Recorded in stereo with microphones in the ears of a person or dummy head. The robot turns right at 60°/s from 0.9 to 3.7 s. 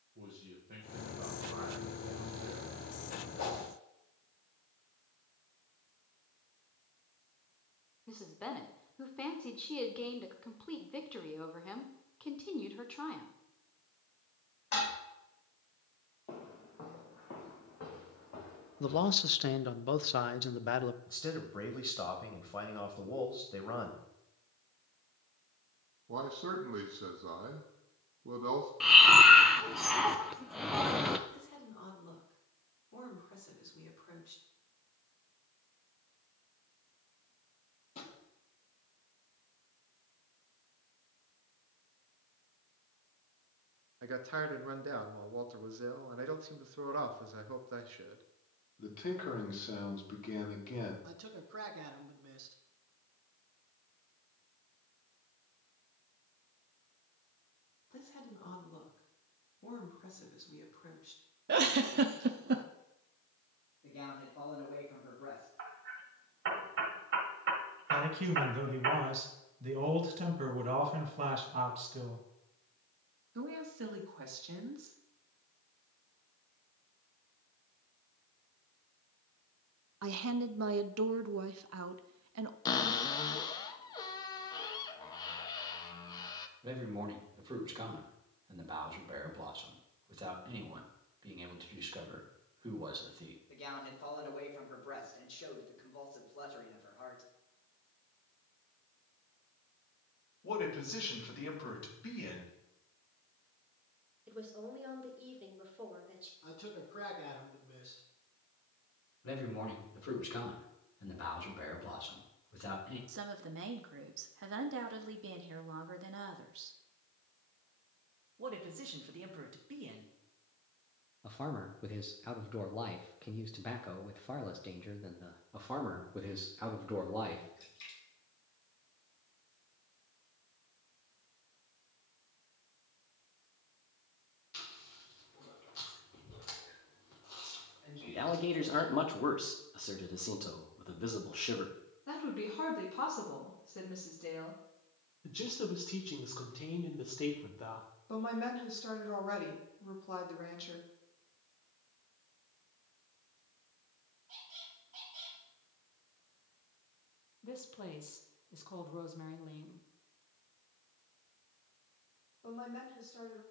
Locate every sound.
0.1 s a man speaking: 125° right, 1.4 m; by 2.8 s 10° right, 1.4 m
3.4 s a whoosh: 70° left (ahead or behind), 3.5 m; by 3.7 s 60° left (ahead or behind), 3.5 m
8.1 s a woman speaking: centre (ahead or behind), 0.8 m
14.7 s dishes clattering: 50° left (ahead or behind), 2.5 m
16.3 s footsteps: 45° left (ahead or behind), 2 m; by 19.3 s 70° left (ahead or behind), 5.5 m
18.8 s a man speaking: 75° left (ahead or behind), 0.5 m
21.1 s a man speaking: 15° left (ahead or behind), 1.2 m
26.1 s a man speaking: 55° right (ahead or behind), 0.6 m
28.8 s breathing: 10° left (ahead or behind), 0.6 m
31.3 s a woman speaking: 75° left (ahead or behind), 4 m
38.0 s a drawer: 50° left (ahead or behind), 1.6 m
44.0 s a man speaking: 65° right (ahead or behind), 0.7 m
48.8 s a man speaking: 60° left (ahead or behind), 1.9 m
51.0 s a man speaking: 85° right, 0.8 m
57.9 s a woman speaking: 45° left (ahead or behind), 3 m
61.5 s a giggle: 65° right (ahead or behind), 0.6 m
63.8 s a man speaking: 75° left (ahead or behind), 3.5 m
65.6 s hammering: 60° right (ahead or behind), 1.6 m
67.9 s a man speaking: 30° right (ahead or behind), 1.8 m
73.3 s a woman speaking: 60° right (ahead or behind), 1.2 m
80.0 s a woman speaking: 75° right (ahead or behind), 0.5 m
82.7 s a cupboard door: 30° left (ahead or behind), 0.7 m
86.6 s a man speaking: 15° right (ahead or behind), 1.9 m
93.5 s a man speaking: 80° left, 2.5 m
100.4 s a man speaking: 75° left (ahead or behind), 2.5 m
104.3 s a woman speaking: 5° right (ahead or behind), 2 m
106.4 s a man speaking: 50° left (ahead or behind), 4 m
109.2 s a man speaking: 85° left, 4 m
113.1 s a woman speaking: 65° right (ahead or behind), 0.8 m
118.4 s a man speaking: 45° right (ahead or behind), 0.7 m
121.2 s a man speaking: 20° left (ahead or behind), 0.8 m
125.5 s a man speaking: 5° right (ahead or behind), 0.5 m
127.6 s a splash: 70° left (ahead or behind), 3 m
134.5 s chewing: 70° left (ahead or behind), 3 m
138.1 s a man speaking: 30° left (ahead or behind), 1.0 m
142.1 s a woman speaking: 75° left (ahead or behind), 2 m
145.2 s a woman speaking: 30° left (ahead or behind), 1.3 m
148.1 s a woman speaking: 80° left, 2.5 m
154.3 s a squeak: 40° right (ahead or behind), 1.3 m
157.4 s a woman speaking: 60° left (ahead or behind), 1.4 m
162.4 s a woman speaking: 75° left (ahead or behind), 4 m